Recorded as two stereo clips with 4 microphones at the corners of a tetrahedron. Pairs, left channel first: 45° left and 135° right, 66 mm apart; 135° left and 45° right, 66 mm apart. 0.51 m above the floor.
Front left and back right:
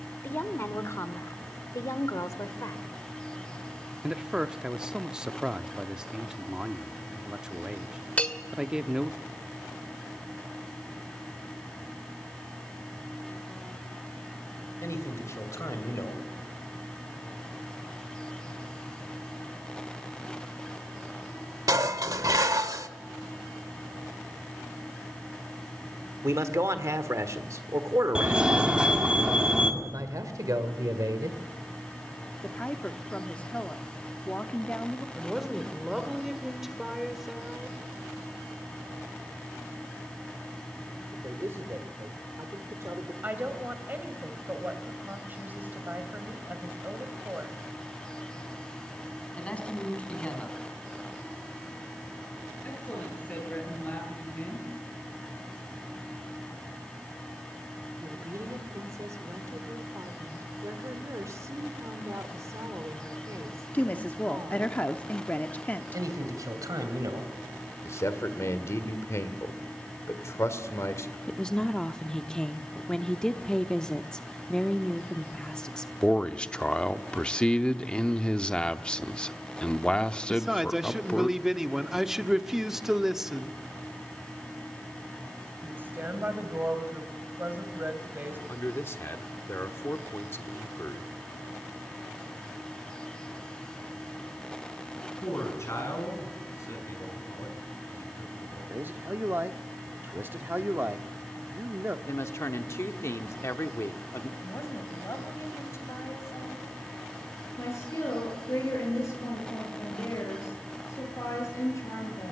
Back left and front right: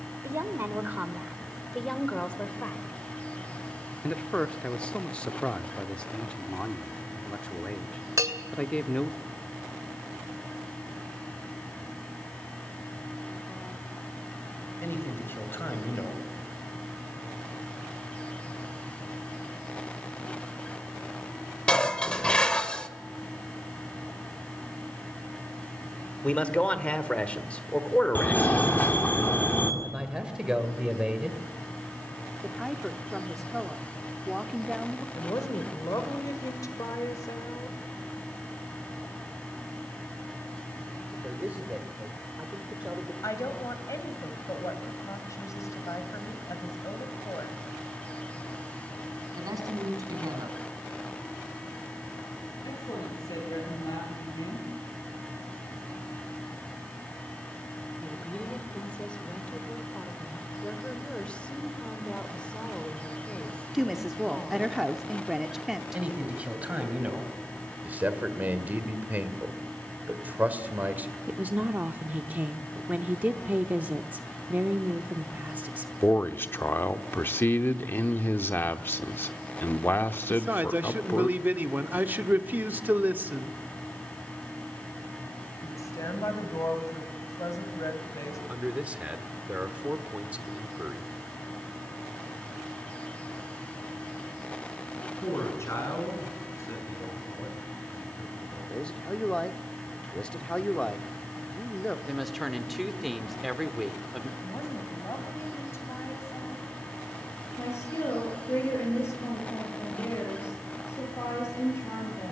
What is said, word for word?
The young men were comrades, the young girls were friends. And at first I was so much surprised by this ancient monument of intellectual age that I gave no... Anything to kill time, you know. We must go on half rations, or quarter rations. I might have to go, he evaded. The piper from his pillow, walking down the... And wasn't it lovely of him to buy us out? If there isn't anything, I can fix out a bit. I don't want anything but what Papa chooses to buy for me of his own accord. At last we moved together. Excellent, said Breton, laughing again. The obedient princess went to her apartment, where her nurse soon found out the sorrow in her face. To Missus Wool, at her house in Greenwich, Kent. Anything to kill time, you know. This effort may indeed be painful, but trust to my experience. It was not often he came, but when he did pay visits, Mary knew from past experience. Borey's trial proceeded in his absence and lasted Besides, for I shouldn't upward... believe anyone. I should refuse to listen. He would stand by the door with her pleasant red face. Under this head, there are four points of inquiry. Poor child, said the old poet. Raise it how you like, twist it how you like. You know they must turn in two themes every week. Of... Wasn't it lovely of him to buy us out? My skill, greater in this one point than theirs, surprised and charmed them.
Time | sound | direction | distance
0.2 | a woman speaking | 10° right | 1.6 m
4.0 | a man speaking | 170° left | 0.7 m
8.2 | a bell | 20° right | 2.0 m
14.8 | a man speaking | 80° left | 3 m
21.7 | dishes clattering | 150° right | 1.3 m
26.2 | a man speaking | 160° right | 1.5 m
28.1 | a fire alarm | 160° left | 2 m
29.8 | a man speaking | 120° right | 1.9 m
32.4 | a woman speaking | 40° left | 1.0 m
35.1 | a woman speaking | 140° left | 1.6 m
41.1 | a man speaking | 105° right | 1.8 m
43.2 | a woman speaking | 165° left | 2.5 m
49.4 | a man speaking | 25° right | 4 m
52.6 | a man speaking | 110° left | 8.5 m
58.0 | a woman speaking | 155° right | 1.9 m
63.7 | a woman speaking | 30° left | 0.8 m
65.9 | a man speaking | 110° right | 2.5 m
67.8 | a man speaking | 15° left | 2 m
71.3 | a woman speaking | 20° right | 0.7 m
76.0 | a man speaking | 110° left | 0.8 m
80.3 | a man speaking | 60° right | 0.9 m
85.6 | a woman speaking | 165° left | 2.5 m
88.5 | a man speaking | 15° left | 1.3 m
95.2 | a man speaking | 90° left | 6.5 m
98.7 | a man speaking | 160° right | 0.8 m
102.1 | a woman speaking | 45° left | 1.2 m
104.4 | a woman speaking | 90° left | 3 m
107.6 | a woman speaking | 90° left | 9 m